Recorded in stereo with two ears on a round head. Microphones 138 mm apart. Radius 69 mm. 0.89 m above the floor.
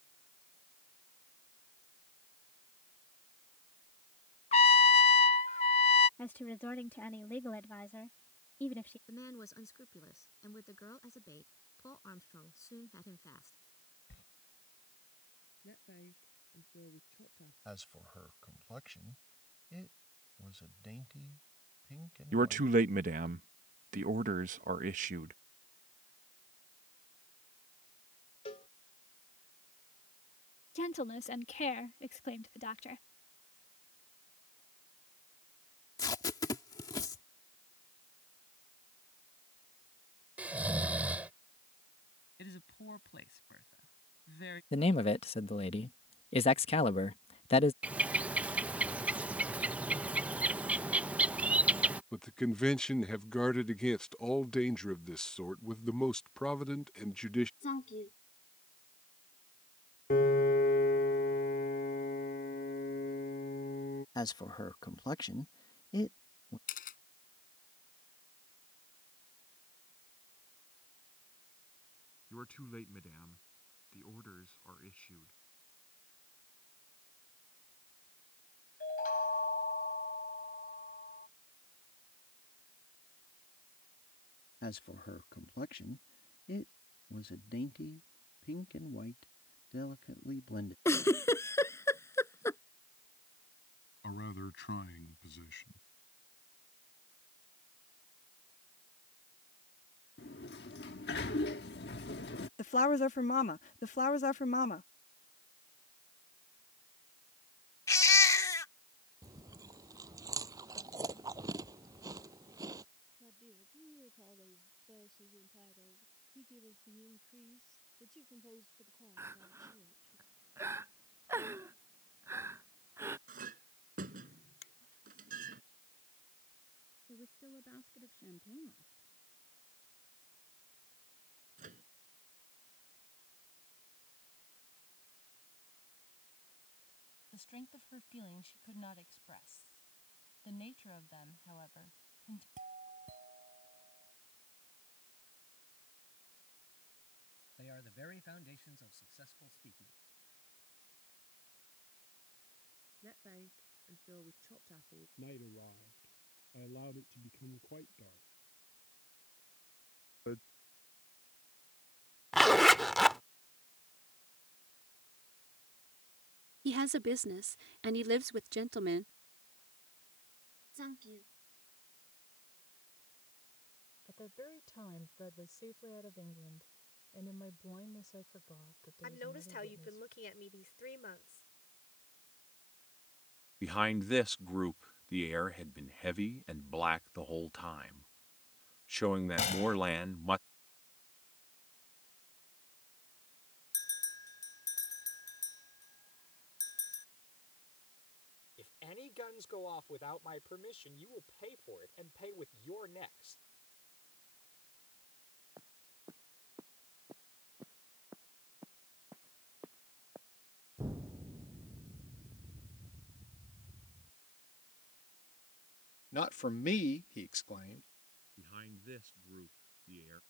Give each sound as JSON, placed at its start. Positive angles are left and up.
{"t": 4.5, "sound": "a trumpet", "side_deg": 40}
{"t": 6.2, "sound": "a woman speaking", "side_deg": 15}
{"t": 9.1, "sound": "a woman speaking", "side_deg": 20}
{"t": 14.1, "sound": "a sliding door", "side_deg": 80}
{"t": 15.6, "sound": "a woman speaking", "side_deg": 80}
{"t": 17.6, "sound": "a man speaking", "side_deg": 0}
{"t": 22.3, "sound": "a man speaking", "side_deg": -55}
{"t": 28.4, "sound": "a cowbell", "side_deg": 40}
{"t": 30.8, "sound": "a woman speaking", "side_deg": 45}
{"t": 36.0, "sound": "tape being pulled", "side_deg": 25}
{"t": 40.4, "sound": "snoring", "side_deg": -10}
{"t": 42.4, "sound": "a woman speaking", "side_deg": 75}
{"t": 44.7, "sound": "a man speaking", "side_deg": 40}
{"t": 47.8, "sound": "a bird", "side_deg": -10}
{"t": 52.1, "sound": "a man speaking", "side_deg": 5}
{"t": 57.6, "sound": "a woman speaking", "side_deg": 50}
{"t": 60.1, "sound": "a piano", "side_deg": 55}
{"t": 64.2, "sound": "a man speaking", "side_deg": 25}
{"t": 66.7, "sound": "a camera shutter", "side_deg": 55}
{"t": 72.3, "sound": "a man speaking", "side_deg": 10}
{"t": 78.8, "sound": "a chime", "side_deg": 55}
{"t": 84.6, "sound": "a man speaking", "side_deg": 65}
{"t": 90.8, "sound": "a giggle", "side_deg": 20}
{"t": 94.0, "sound": "a man speaking", "side_deg": 80}
{"t": 100.2, "sound": "a sliding door", "side_deg": 80}
{"t": 102.6, "sound": "a woman speaking", "side_deg": 50}
{"t": 107.9, "sound": "a baby crying", "side_deg": 20}
{"t": 109.2, "sound": "chewing", "side_deg": -25}
{"t": 113.2, "sound": "a woman speaking", "side_deg": 5}
{"t": 119.2, "sound": "crying", "side_deg": -15}
{"t": 123.3, "sound": "a clink", "side_deg": -60}
{"t": 124.6, "sound": "a finger snap", "side_deg": 80}
{"t": 127.1, "sound": "a woman speaking", "side_deg": 20}
{"t": 131.6, "sound": "a microwave", "side_deg": -55}
{"t": 137.3, "sound": "a woman speaking", "side_deg": 40}
{"t": 142.6, "sound": "a doorbell", "side_deg": -55}
{"t": 147.6, "sound": "a man speaking", "side_deg": 70}
{"t": 153.0, "sound": "a woman speaking", "side_deg": -20}
{"t": 155.2, "sound": "a man speaking", "side_deg": 75}
{"t": 160.3, "sound": "hammering", "side_deg": 85}
{"t": 162.3, "sound": "a zipper", "side_deg": 0}
{"t": 166.7, "sound": "a woman speaking", "side_deg": -80}
{"t": 170.7, "sound": "a woman speaking", "side_deg": -60}
{"t": 174.1, "sound": "a woman speaking", "side_deg": 25}
{"t": 179.0, "sound": "a woman speaking", "side_deg": 65}
{"t": 183.6, "sound": "a man speaking", "side_deg": 0}
{"t": 189.4, "sound": "a gunshot", "side_deg": 45}
{"t": 193.7, "sound": "a bell", "side_deg": 25}
{"t": 198.6, "sound": "a man speaking", "side_deg": 40}
{"t": 205.6, "sound": "footsteps", "side_deg": -20}
{"t": 210.8, "sound": "an explosion", "side_deg": -15}
{"t": 216.1, "sound": "a man speaking", "side_deg": 50}
{"t": 218.4, "sound": "a man speaking", "side_deg": -55}